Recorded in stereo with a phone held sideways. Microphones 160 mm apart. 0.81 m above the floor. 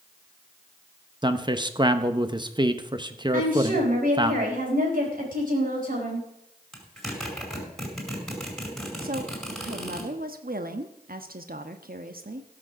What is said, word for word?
Sunfish scrambled with his feet for secure I'm footing. I'm sure Maria found Carey has no gift of teaching little children. So, her mother was willing? Asked his daughter curiously.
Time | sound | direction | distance
1.2 | a man speaking | 30° right (ahead or behind) | 0.9 m
3.3 | a woman speaking | 60° right (ahead or behind) | 4.5 m
6.7 | a zipper | 5° left (ahead or behind) | 5 m
9.0 | a woman speaking | 65° right (ahead or behind) | 1.1 m